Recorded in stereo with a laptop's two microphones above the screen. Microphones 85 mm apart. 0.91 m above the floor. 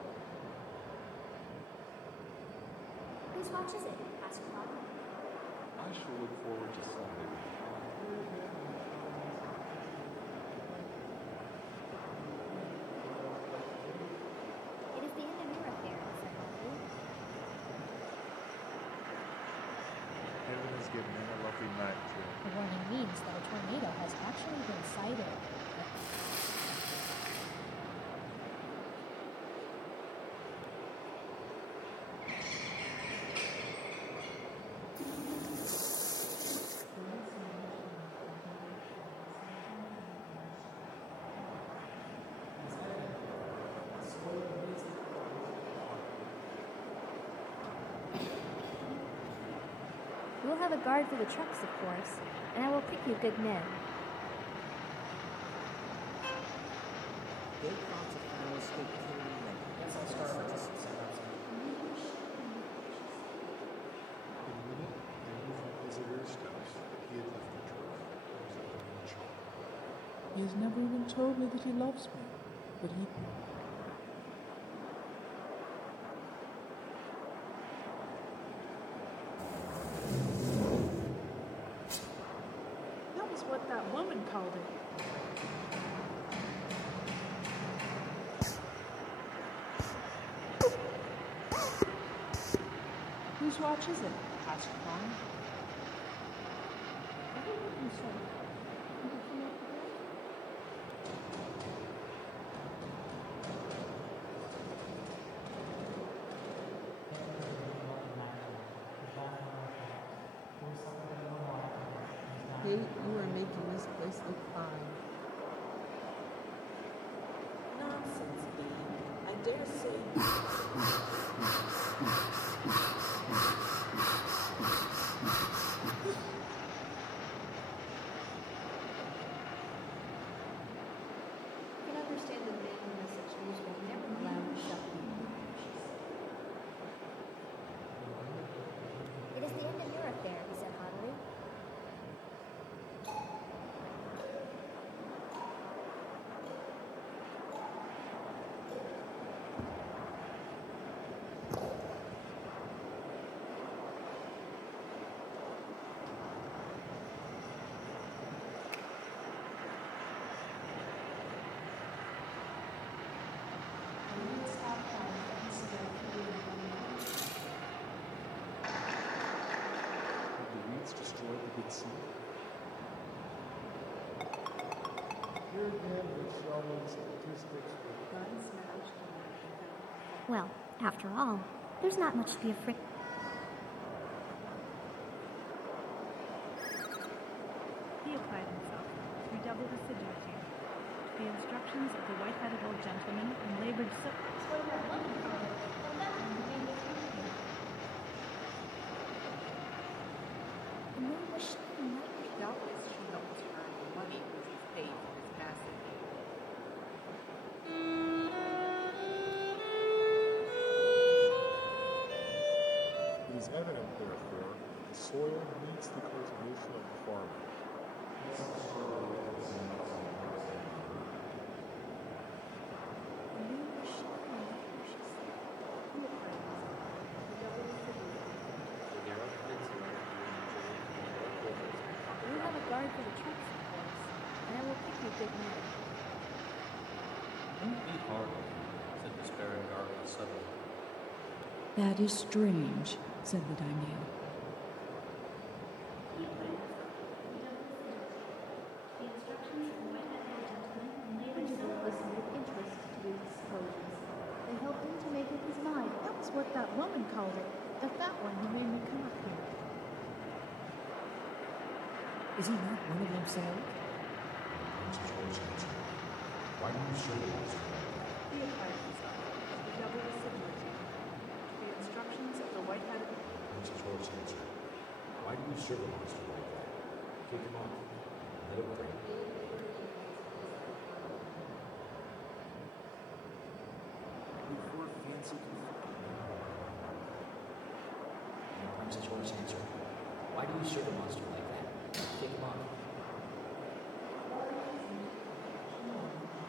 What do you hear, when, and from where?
3.3 s a woman speaking: 25° right (ahead or behind), 2.5 m
5.8 s a man speaking: 20° left (ahead or behind), 1.9 m
8.0 s a man speaking: 30° right (ahead or behind), 3.5 m
14.9 s a woman speaking: 15° left (ahead or behind), 1.6 m
20.5 s a man speaking: 40° left (ahead or behind), 0.6 m
22.4 s a woman speaking: 60° left (ahead or behind), 0.9 m
25.9 s crumpling: 20° right (ahead or behind), 8 m
32.2 s a bird: 80° right, 9.5 m
35.0 s a running tap: 45° left (ahead or behind), 1.1 m
36.9 s a woman speaking: 55° right (ahead or behind), 9.5 m
42.6 s a man speaking: 45° right (ahead or behind), 7 m
48.1 s a cough: 10° right (ahead or behind), 5.5 m
50.4 s a woman speaking: 30° left (ahead or behind), 0.7 m
56.2 s a violin: 20° left (ahead or behind), 0.8 m
57.6 s a man speaking: 35° right (ahead or behind), 0.8 m
59.8 s a man speaking: 60° right (ahead or behind), 4 m
61.5 s a woman speaking: 85° right, 9 m
64.5 s a man speaking: 5° right (ahead or behind), 2.5 m
70.3 s a woman speaking: 60° left (ahead or behind), 0.9 m
73.2 s a cupboard door: 25° left (ahead or behind), 1.0 m
79.4 s tape being pulled: 30° left (ahead or behind), 1.9 m
83.2 s a woman speaking: 5° right (ahead or behind), 1.0 m
84.9 s hammering: 80° right, 5 m
88.4 s a pop: 40° left (ahead or behind), 0.6 m
93.4 s a woman speaking: 15° left (ahead or behind), 0.8 m
97.3 s a man speaking: 60° left (ahead or behind), 1.3 m
101.0 s a gunshot: 60° right (ahead or behind), 5.5 m
107.1 s a man speaking: 60° left (ahead or behind), 3 m
112.6 s a woman speaking: 40° right (ahead or behind), 1.2 m
117.7 s a woman speaking: 45° left (ahead or behind), 3 m
120.2 s breathing: 35° left (ahead or behind), 1.5 m
126.0 s a sneeze: 55° right (ahead or behind), 1.0 m
131.8 s a woman speaking: 15° right (ahead or behind), 3 m
134.1 s a woman speaking: 70° right (ahead or behind), 8 m
138.0 s a man speaking: 15° right (ahead or behind), 9.5 m
139.3 s a woman speaking: 35° left (ahead or behind), 0.7 m
143.0 s ticking: 80° right, 10 m
149.6 s a thud: 45° right (ahead or behind), 4.5 m
158.7 s a finger snap: 30° right (ahead or behind), 1.9 m
164.1 s a woman speaking: 75° right (ahead or behind), 5 m
167.0 s a crack: 40° left (ahead or behind), 4.5 m
168.6 s a clap: 5° left (ahead or behind), 6.5 m
170.4 s a man speaking: 45° right (ahead or behind), 1.5 m
174.2 s a ringtone: 15° right (ahead or behind), 1.3 m
175.5 s a man speaking: 45° right (ahead or behind), 3 m
178.1 s a woman speaking: 20° left (ahead or behind), 2.5 m
180.3 s a woman speaking: 20° right (ahead or behind), 0.5 m
182.8 s a squeak: 40° right (ahead or behind), 2.5 m
186.6 s a ringtone: 55° left (ahead or behind), 1.1 m
188.1 s a woman speaking: 15° right (ahead or behind), 0.5 m
194.2 s a woman speaking: 10° right (ahead or behind), 4 m
201.0 s a woman speaking: 15° left (ahead or behind), 0.9 m
202.4 s a woman speaking: 20° left (ahead or behind), 2 m
207.7 s a violin: 70° right (ahead or behind), 1.9 m
213.3 s a man speaking: 50° left (ahead or behind), 0.8 m
218.2 s a man speaking: 65° right (ahead or behind), 7 m
223.3 s a woman speaking: 20° right (ahead or behind), 1.4 m
225.9 s a woman speaking: 40° right (ahead or behind), 2.5 m
228.9 s a man speaking: 5° right (ahead or behind), 3.5 m
232.2 s a woman speaking: 20° left (ahead or behind), 1.3 m
237.6 s a man speaking: 20° right (ahead or behind), 1.4 m
241.8 s a woman speaking: 5° left (ahead or behind), 0.5 m
246.2 s a woman speaking: 70° right (ahead or behind), 9.5 m
251.3 s a woman speaking: 5° right (ahead or behind), 2 m
256.0 s a woman speaking: 40° right (ahead or behind), 1.1 m
262.4 s a man speaking: 25° right (ahead or behind), 1.1 m
264.5 s a man speaking: 35° left (ahead or behind), 4.5 m
268.3 s a woman speaking: 30° left (ahead or behind), 2.5 m
273.2 s a man speaking: 35° left (ahead or behind), 3.5 m
279.0 s a woman speaking: 65° right (ahead or behind), 9.5 m
284.4 s a man speaking: 60° right (ahead or behind), 2 m
285.8 s a squeak: 20° right (ahead or behind), 6.5 m
288.5 s a man speaking: 80° right, 3.5 m
291.9 s breaking glass: centre (ahead or behind), 8 m
294.1 s a woman speaking: 70° right (ahead or behind), 8.5 m